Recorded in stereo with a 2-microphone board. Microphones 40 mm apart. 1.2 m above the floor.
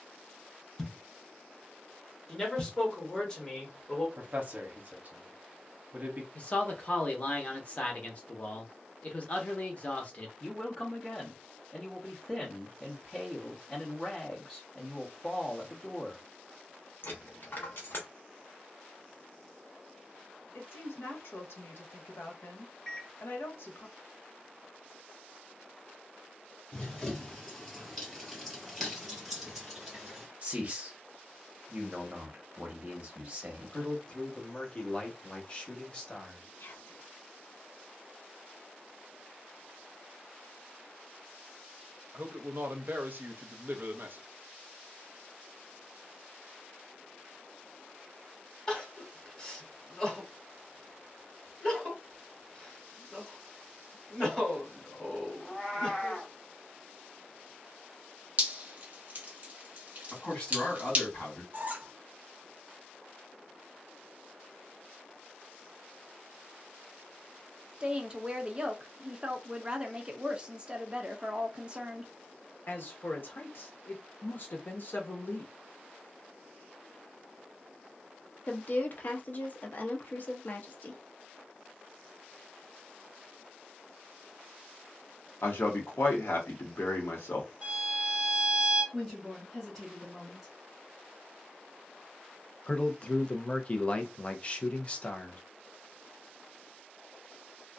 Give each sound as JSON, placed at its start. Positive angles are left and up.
{"t": 0.8, "sound": "a thud", "side_deg": 5, "distance_m": 0.9}
{"t": 2.3, "sound": "a man speaking", "side_deg": 20, "distance_m": 1.5}
{"t": 4.2, "sound": "a man speaking", "side_deg": -45, "distance_m": 0.8}
{"t": 6.3, "sound": "a man speaking", "side_deg": 40, "distance_m": 0.8}
{"t": 10.4, "sound": "a man speaking", "side_deg": 20, "distance_m": 1.2}
{"t": 17.0, "sound": "a dropped coin", "side_deg": 55, "distance_m": 1.0}
{"t": 20.6, "sound": "a woman speaking", "side_deg": 70, "distance_m": 1.0}
{"t": 22.9, "sound": "a microwave", "side_deg": 5, "distance_m": 0.7}
{"t": 26.7, "sound": "running footsteps", "side_deg": 15, "distance_m": 1.3}
{"t": 30.4, "sound": "a man speaking", "side_deg": -35, "distance_m": 1.1}
{"t": 33.7, "sound": "a man speaking", "side_deg": 25, "distance_m": 0.9}
{"t": 36.6, "sound": "whispering", "side_deg": 50, "distance_m": 0.5}
{"t": 42.1, "sound": "a man speaking", "side_deg": -50, "distance_m": 0.6}
{"t": 48.7, "sound": "crying", "side_deg": 20, "distance_m": 1.7}
{"t": 55.4, "sound": "a cat meowing", "side_deg": 10, "distance_m": 1.5}
{"t": 58.4, "sound": "dripping", "side_deg": -40, "distance_m": 0.9}
{"t": 60.1, "sound": "a man speaking", "side_deg": 25, "distance_m": 1.8}
{"t": 61.5, "sound": "a squeak", "side_deg": -45, "distance_m": 0.6}
{"t": 67.8, "sound": "a woman speaking", "side_deg": -25, "distance_m": 0.5}
{"t": 72.7, "sound": "a man speaking", "side_deg": 55, "distance_m": 0.8}
{"t": 78.5, "sound": "a woman speaking", "side_deg": 50, "distance_m": 0.6}
{"t": 85.4, "sound": "a man speaking", "side_deg": 70, "distance_m": 0.9}
{"t": 87.6, "sound": "a violin", "side_deg": -20, "distance_m": 1.7}
{"t": 88.9, "sound": "a woman speaking", "side_deg": 0, "distance_m": 0.9}
{"t": 92.7, "sound": "a man speaking", "side_deg": 30, "distance_m": 0.6}